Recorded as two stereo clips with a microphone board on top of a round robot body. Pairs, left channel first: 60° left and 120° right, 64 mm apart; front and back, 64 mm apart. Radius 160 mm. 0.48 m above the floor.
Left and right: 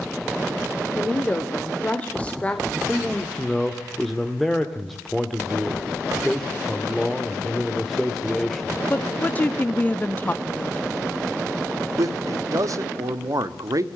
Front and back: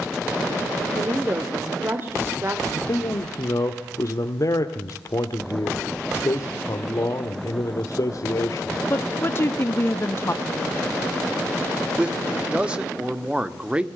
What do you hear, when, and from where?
0.9 s a woman speaking: 130° left, 2.5 m
2.7 s a man speaking: 25° right, 1.9 m
8.9 s a woman speaking: 15° left, 1.2 m
12.0 s a man speaking: 105° right, 1.8 m